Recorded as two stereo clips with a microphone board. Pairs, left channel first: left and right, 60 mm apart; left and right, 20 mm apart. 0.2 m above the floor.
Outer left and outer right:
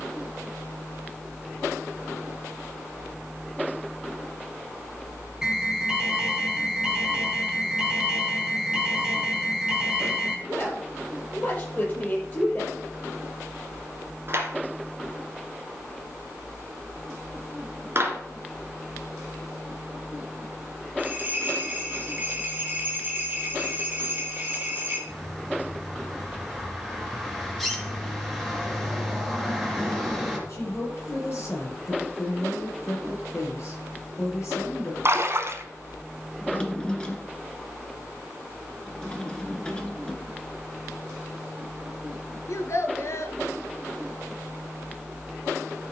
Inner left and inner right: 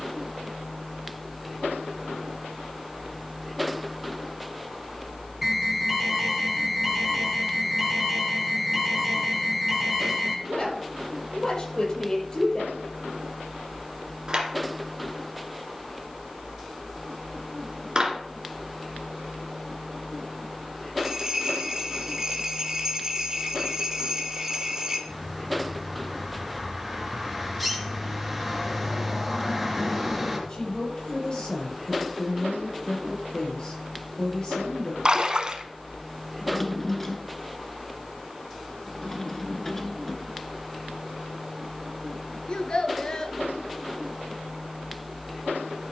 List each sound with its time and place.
5.4 s an alarm: 10° right (ahead or behind), 2.5 m
10.5 s a woman speaking: 35° left (ahead or behind), 6 m
14.3 s a clap: 45° right (ahead or behind), 2 m
21.0 s a bell: 30° right (ahead or behind), 2 m
25.1 s a bird: centre (ahead or behind), 3.5 m
30.5 s a woman speaking: 50° left (ahead or behind), 5 m
35.0 s a splash: 50° right (ahead or behind), 1.1 m
36.4 s a drawer: 15° left (ahead or behind), 1.5 m
42.5 s a child speaking: 60° left (ahead or behind), 1.7 m